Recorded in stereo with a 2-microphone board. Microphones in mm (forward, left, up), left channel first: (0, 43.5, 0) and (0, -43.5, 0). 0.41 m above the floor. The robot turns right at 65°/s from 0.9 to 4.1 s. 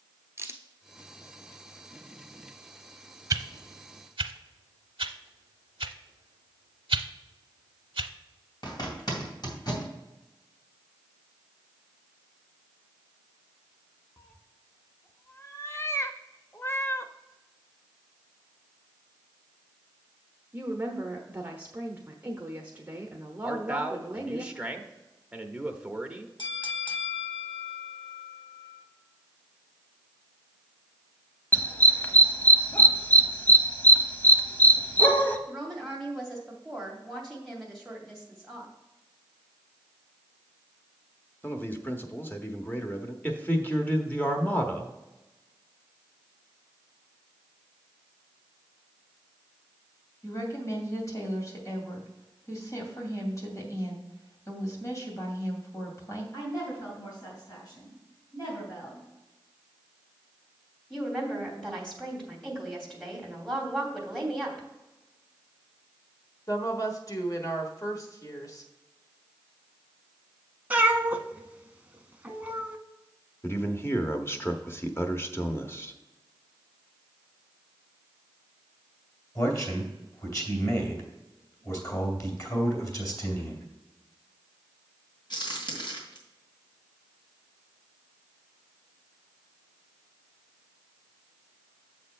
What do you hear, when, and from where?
0.4 s a crack: 30° right (ahead or behind), 1.0 m
3.3 s a whoosh: 40° right (ahead or behind), 0.5 m; by 8.1 s 85° right, 0.5 m
8.6 s a zipper: 50° left (ahead or behind), 2.5 m
14.2 s a cat meowing: 30° left (ahead or behind), 0.6 m
20.5 s a woman speaking: 20° right (ahead or behind), 0.9 m
23.4 s a man speaking: 15° right (ahead or behind), 0.9 m
26.4 s a bell: 70° left (ahead or behind), 0.6 m
31.5 s a dog barking: 25° left (ahead or behind), 0.9 m
35.5 s a woman speaking: 5° left (ahead or behind), 2.5 m
41.4 s a man speaking: 25° left (ahead or behind), 0.8 m
43.2 s a man speaking: 20° left (ahead or behind), 1.1 m
50.2 s a woman speaking: 40° left (ahead or behind), 2.5 m
56.3 s a woman speaking: 45° left (ahead or behind), 3 m
60.9 s a woman speaking: 5° left (ahead or behind), 3 m
66.5 s a woman speaking: 40° left (ahead or behind), 1.3 m
70.7 s a cat meowing: 20° right (ahead or behind), 0.6 m
73.4 s a man speaking: 30° left (ahead or behind), 0.8 m
79.3 s a man speaking: 40° left (ahead or behind), 2 m
85.3 s a crack: 60° left (ahead or behind), 2.5 m